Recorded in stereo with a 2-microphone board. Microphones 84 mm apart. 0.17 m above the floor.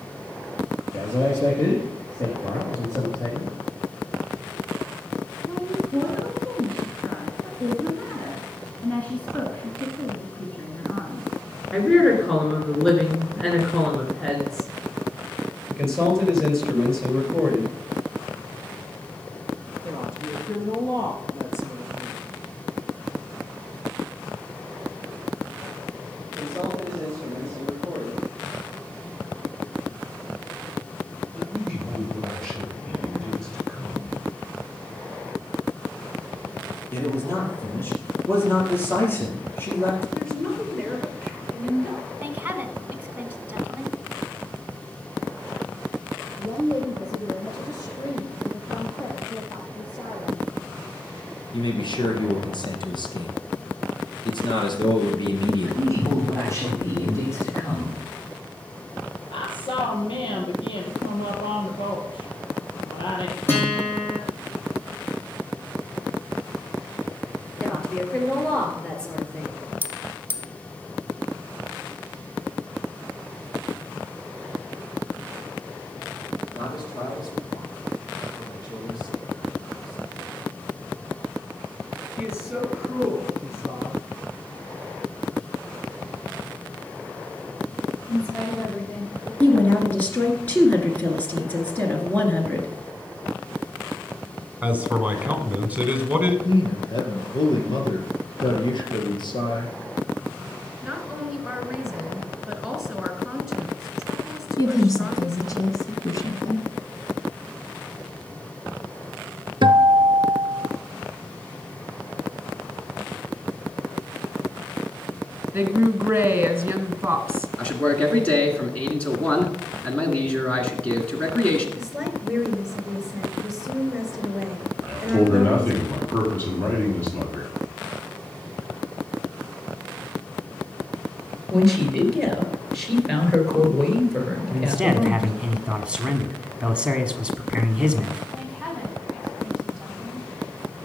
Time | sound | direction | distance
0.9 | a man speaking | 35° left (ahead or behind) | 3 m
5.5 | a woman speaking | 20° left (ahead or behind) | 2.0 m
11.7 | a woman speaking | 5° left (ahead or behind) | 2 m
15.7 | a man speaking | 5° left (ahead or behind) | 3 m
19.8 | a woman speaking | 35° left (ahead or behind) | 2.5 m
26.3 | a man speaking | 25° left (ahead or behind) | 8.5 m
31.3 | a man speaking | 5° left (ahead or behind) | 6 m
36.9 | a man speaking | 25° left (ahead or behind) | 4 m
40.1 | a woman speaking | 10° left (ahead or behind) | 3.5 m
42.2 | a woman speaking | 20° right (ahead or behind) | 1.3 m
46.4 | a woman speaking | 45° left (ahead or behind) | 6 m
51.5 | a man speaking | 65° left (ahead or behind) | 2.5 m
55.6 | a man speaking | 35° left (ahead or behind) | 8 m
59.3 | a woman speaking | 75° left (ahead or behind) | 3.5 m
63.5 | a guitar | 25° left (ahead or behind) | 3 m
67.6 | a woman speaking | 15° left (ahead or behind) | 3.5 m
69.8 | a bell | 20° right (ahead or behind) | 0.8 m
76.5 | a man speaking | 50° left (ahead or behind) | 6 m
82.2 | a man speaking | 10° right (ahead or behind) | 3.5 m
88.1 | a woman speaking | 20° left (ahead or behind) | 6 m
89.4 | a woman speaking | 20° left (ahead or behind) | 2 m
94.6 | a man speaking | 20° right (ahead or behind) | 1.4 m
96.5 | a man speaking | 65° left (ahead or behind) | 3 m
100.8 | a woman speaking | 5° right (ahead or behind) | 2.5 m
104.6 | a woman speaking | 45° left (ahead or behind) | 1.6 m
109.6 | a guitar | 65° right (ahead or behind) | 0.6 m
115.5 | a woman speaking | 25° right (ahead or behind) | 1.5 m
117.6 | a man speaking | 15° left (ahead or behind) | 2 m
121.8 | a woman speaking | 5° right (ahead or behind) | 2.5 m
124.8 | a man speaking | 25° left (ahead or behind) | 4.5 m
131.5 | a man speaking | centre (ahead or behind) | 3 m
134.5 | a man speaking | 15° right (ahead or behind) | 1.1 m
138.3 | a woman speaking | centre (ahead or behind) | 6 m